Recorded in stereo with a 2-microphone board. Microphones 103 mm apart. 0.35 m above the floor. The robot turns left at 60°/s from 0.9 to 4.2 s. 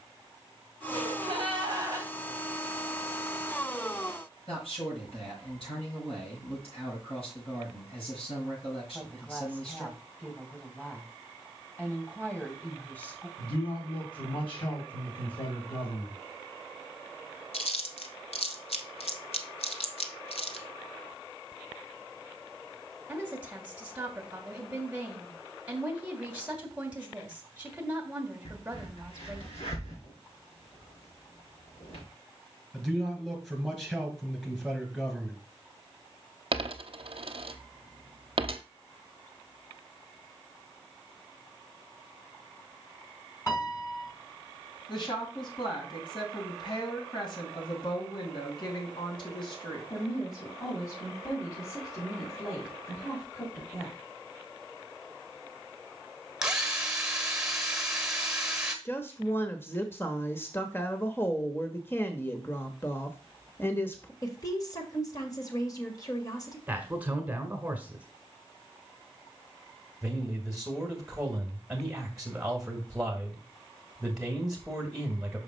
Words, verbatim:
Stopped short at that, and turning away, looked out across the garden, as if some recollection had suddenly struck. Gave a little laugh, and inquired in her scorn. Do not look for much help from the Confederate government. Anna's attempts to stop her father had been vain, and when he had reached such a point as this, she could not wonder at her brother-in-law's rage. I do not look for much help from the Confederate government. The shop was black, except for the paler crescent of the bow window giving onto the street. Her meals were always from thirty to sixty minutes late, and half cooked at that. Just one of Zip's eyes stuck out of a hole where the candy had dropped off, and his... If these circumstances raise your curiosity... That will tone down the horses. Vainly the sword of Colin and the axe of Alfred plied. The Danes poured in like a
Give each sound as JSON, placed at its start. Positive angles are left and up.
{"t": 0.9, "sound": "a gasp", "azimuth_deg": -80, "distance_m": 1.8}
{"t": 4.5, "sound": "a man speaking", "side_deg": 65, "distance_m": 5.5}
{"t": 8.9, "sound": "a woman speaking", "side_deg": 15, "distance_m": 2.5}
{"t": 13.4, "sound": "a man speaking", "side_deg": 55, "distance_m": 2.0}
{"t": 17.5, "sound": "chewing", "side_deg": 75, "distance_m": 0.9}
{"t": 23.1, "sound": "a woman speaking", "side_deg": -15, "distance_m": 1.4}
{"t": 28.4, "sound": "a crack", "side_deg": 80, "distance_m": 3.5}
{"t": 32.7, "sound": "a man speaking", "side_deg": 5, "distance_m": 2.5}
{"t": 36.5, "sound": "a dropped coin", "side_deg": -65, "distance_m": 0.7}
{"t": 43.5, "sound": "a piano", "side_deg": 30, "distance_m": 3.5}
{"t": 44.9, "sound": "a woman speaking", "side_deg": 50, "distance_m": 2.5}
{"t": 49.9, "sound": "a woman speaking", "side_deg": 40, "distance_m": 3.5}
{"t": 56.4, "sound": "a drill", "side_deg": -5, "distance_m": 1.2}
{"t": 58.9, "sound": "a woman speaking", "side_deg": 25, "distance_m": 0.8}
{"t": 64.2, "sound": "a woman speaking", "side_deg": 35, "distance_m": 1.5}
{"t": 66.7, "sound": "a man speaking", "side_deg": -15, "distance_m": 1.6}
{"t": 70.0, "sound": "a man speaking", "side_deg": -5, "distance_m": 1.6}